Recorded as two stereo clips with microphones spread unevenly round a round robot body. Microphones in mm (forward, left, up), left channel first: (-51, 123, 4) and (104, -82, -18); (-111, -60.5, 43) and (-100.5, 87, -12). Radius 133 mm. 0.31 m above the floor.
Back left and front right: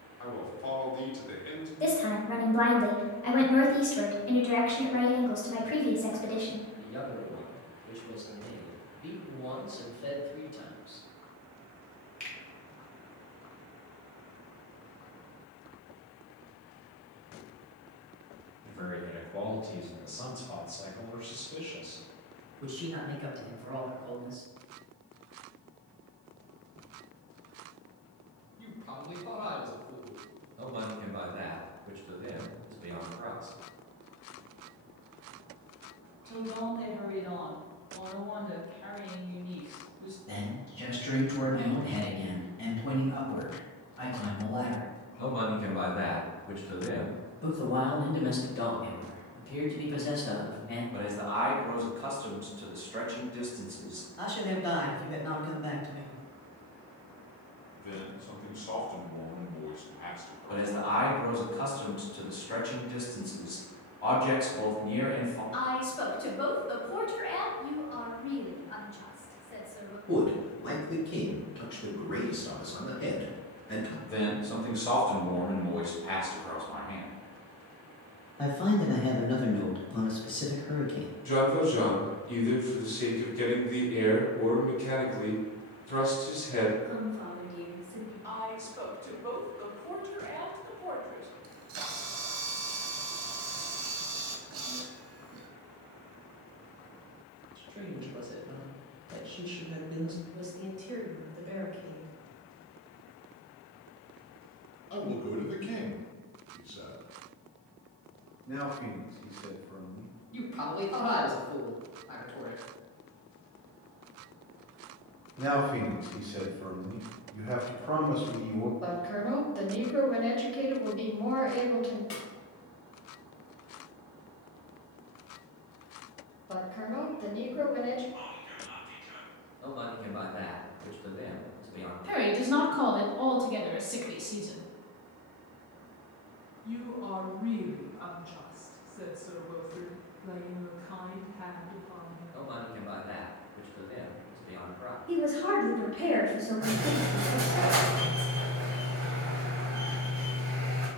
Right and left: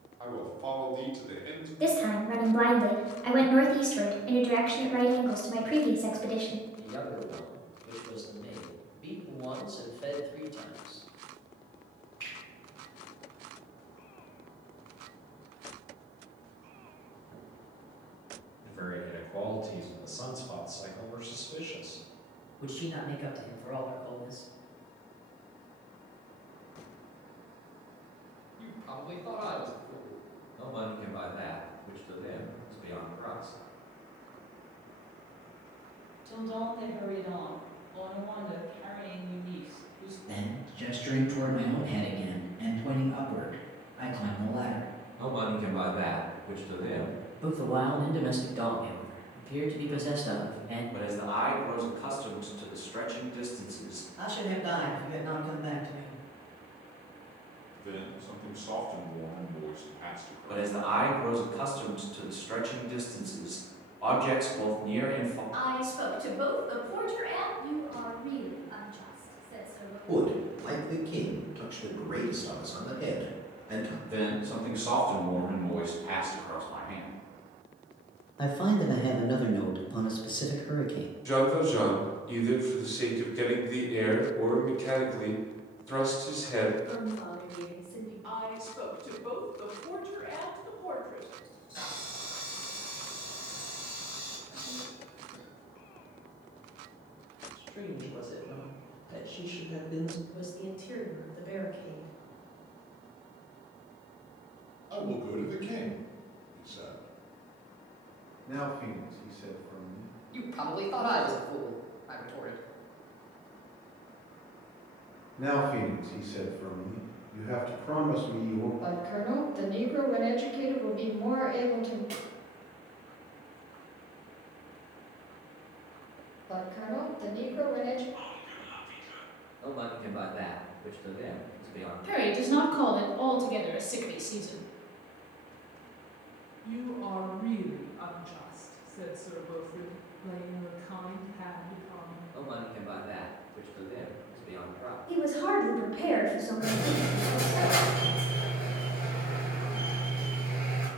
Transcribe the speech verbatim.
I will follow thee to the end. This time, running blindly, I went northeastward in a direction at right angles to my previous expedition. The younger one, which was the maid, beaten once and fed three times. The very inequalities in the sunspot cycle were suspicious. Would she not make up to him for all her coldness? You probably thought I was a fool. No money can buy that, which to them is beyond price. Till dawn they hurried on, on Wanda carrying Eunice, whose... Then, gesturing toward my own head again, and pointing upward, I climbed the ladder. No money can buy that, which to them... Both the wild and domestic dog, however, appeared to be possessed of, and... But as the eye grows accustomed to the stretching distances... I should have died if you had not come back to me. Then something soft and warm and moist passed across. But as the eye grows accustomed to the stretching distances, objects both near and far... I spoke to both the porter and... You are really unjust, said Sir Wood, like the king, touched the greatest of us on the head, and... Then something soft and warm and moist passed across my hand. I find that I have another note upon a specific hurricane. Jean Valjean, either for the sake of getting the air or mechanically, thrust his head... I spoke to both the porter and the portrait. Strange, was it, John, that she should have been... It was the interior of the barricade. I will go to the king, he said. Now, Phoenix, he said firmly. You probably thought I was a fool, I retorted. Now, Phoenix, he said firmly, you have to promise me you will... But, Colonel, the Negro, when educated, will be more able to... But, Colonel, the Negro, when educated... No money can buy that, which to them is beyond... Harry does not call it altogether a sickly season. You are really unjust, said Sir Wilfrid, laying a kind hand upon him. No money can buy that, which to them is beyond price. He was hardly prepared for so many things.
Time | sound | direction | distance
0.2 | a man speaking | 110° left | 1.4 m
1.8 | a woman speaking | 135° left | 0.9 m
6.8 | a man speaking | 160° left | 1.5 m
12.2 | a finger snap | 35° left | 1.8 m
18.6 | a man speaking | straight behind | 1.5 m
22.6 | a man speaking | 125° right | 1.3 m
28.6 | a man speaking | 110° left | 1.4 m
30.6 | a man speaking | 25° right | 1.0 m
36.2 | a woman speaking | 85° left | 1.9 m
40.3 | a man speaking | 65° left | 1.9 m
45.2 | a man speaking | 110° left | 1.8 m
47.4 | a man speaking | 105° left | 1.0 m
50.9 | a man speaking | 5° right | 1.4 m
54.2 | a man speaking | 45° left | 1.4 m
57.8 | a man speaking | 85° left | 1.0 m
60.5 | a man speaking | 130° left | 1.6 m
65.5 | a woman speaking | 55° left | 1.3 m
67.6 | a woman speaking | 60° left | 1.3 m
70.1 | a man speaking | 115° left | 1.2 m
74.0 | a man speaking | 50° left | 1.0 m
78.4 | a man speaking | 165° right | 1.0 m
81.2 | a man speaking | 175° right | 1.8 m
86.8 | a woman speaking | 105° right | 1.5 m
88.2 | a woman speaking | 20° left | 1.2 m
91.4 | a camera shutter | 35° right | 0.8 m
97.5 | a woman speaking | 10° right | 1.2 m
100.2 | a woman speaking | 85° right | 1.3 m
104.9 | a man speaking | 105° left | 1.3 m
108.5 | a man speaking | 145° left | 1.3 m
110.3 | a man speaking | 170° right | 1.4 m
115.4 | a man speaking | 10° left | 1.1 m
118.8 | a woman speaking | 35° left | 1.3 m
122.1 | a snare drum | 85° left | 0.8 m
126.5 | a woman speaking | 175° right | 1.5 m
128.1 | whispering | 15° right | 1.6 m
129.6 | a man speaking | 65° left | 1.3 m
132.0 | a woman speaking | 140° right | 1.1 m
136.6 | a woman speaking | 140° right | 1.8 m
142.3 | a man speaking | 70° left | 1.3 m
145.1 | a woman speaking | straight behind | 1.4 m
146.6 | a squeak | 100° right | 1.3 m